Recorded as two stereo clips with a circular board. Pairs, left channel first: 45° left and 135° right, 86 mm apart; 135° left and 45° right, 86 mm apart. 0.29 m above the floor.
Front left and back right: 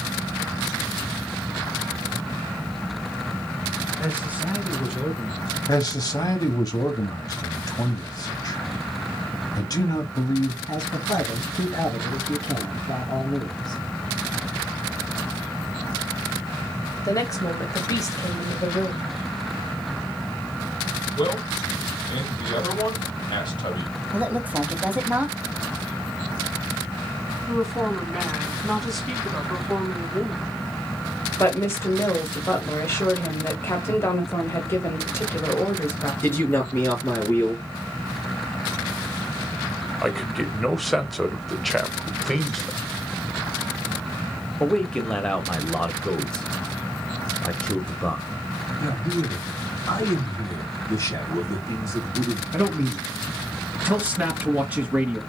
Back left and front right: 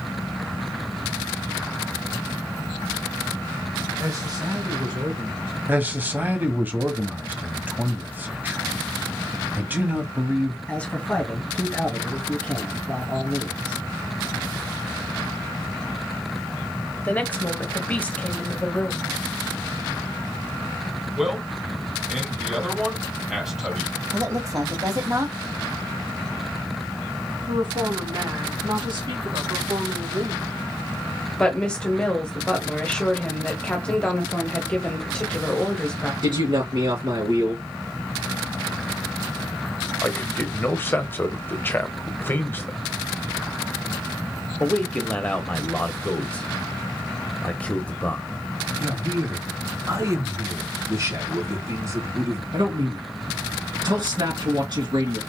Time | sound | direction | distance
4.0 | a man speaking | 80° right | 1.7 m
5.7 | a man speaking | 20° left | 1.5 m
10.7 | a man speaking | 65° left | 2.5 m
17.0 | a woman speaking | 70° left | 1.3 m
21.2 | a man speaking | 40° left | 3 m
24.1 | a woman speaking | 70° right | 1.4 m
27.5 | a woman speaking | 45° right | 2.5 m
31.4 | a woman speaking | 65° left | 1.4 m
36.2 | a man speaking | 20° right | 3.5 m
40.0 | a man speaking | 135° left | 0.9 m
44.6 | a man speaking | 100° left | 0.9 m
48.8 | a man speaking | straight ahead | 3.5 m
52.5 | a man speaking | 65° right | 3.5 m